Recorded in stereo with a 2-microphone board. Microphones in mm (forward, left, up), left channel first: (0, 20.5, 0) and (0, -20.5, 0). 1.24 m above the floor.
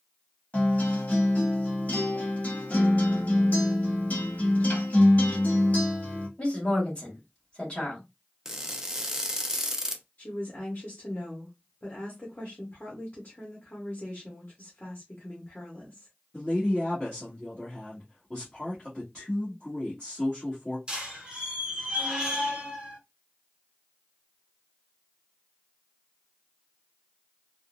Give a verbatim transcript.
Missus Morganson, said Charles. She was anxious to know, but asked the question partly to turn the conversation, which was fast becoming perilous. The Lady Abbess, on the other hand, was part of the two great social for...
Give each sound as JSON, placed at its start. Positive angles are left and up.
{"t": 0.5, "sound": "a guitar", "side_deg": 35, "distance_m": 1.6}
{"t": 6.4, "sound": "a woman speaking", "side_deg": 20, "distance_m": 2.0}
{"t": 8.4, "sound": "crushing", "side_deg": -10, "distance_m": 0.5}
{"t": 10.2, "sound": "a woman speaking", "side_deg": 30, "distance_m": 1.2}
{"t": 16.3, "sound": "a woman speaking", "side_deg": 15, "distance_m": 1.3}
{"t": 20.9, "sound": "a squeak", "side_deg": -25, "distance_m": 1.4}